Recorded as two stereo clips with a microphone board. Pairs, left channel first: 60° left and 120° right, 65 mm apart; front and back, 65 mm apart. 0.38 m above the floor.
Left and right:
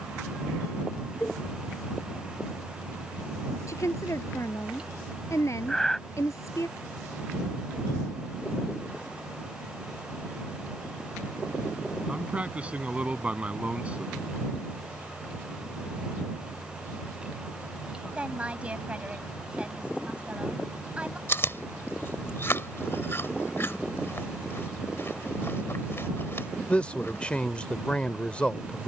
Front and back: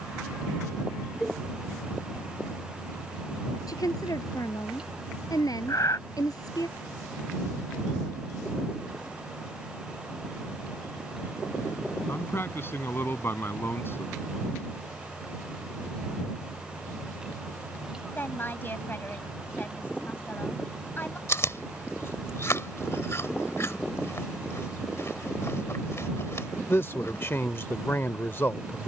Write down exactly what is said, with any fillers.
She considered for a moment, and then, in a spirit... I'm practicing a little by my lonesome. Then, my dear Frederick, said Missus Costello, I'm... This would have changed the grand result of the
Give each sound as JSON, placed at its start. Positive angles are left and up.
{"t": 1.2, "sound": "a cowbell", "azimuth_deg": 95}
{"t": 3.7, "sound": "a woman speaking", "azimuth_deg": 20}
{"t": 5.7, "sound": "breathing", "azimuth_deg": -20}
{"t": 12.1, "sound": "a man speaking", "azimuth_deg": -50}
{"t": 18.1, "sound": "a woman speaking", "azimuth_deg": -55}
{"t": 21.3, "sound": "chewing", "azimuth_deg": 25}
{"t": 26.7, "sound": "a man speaking", "azimuth_deg": 0}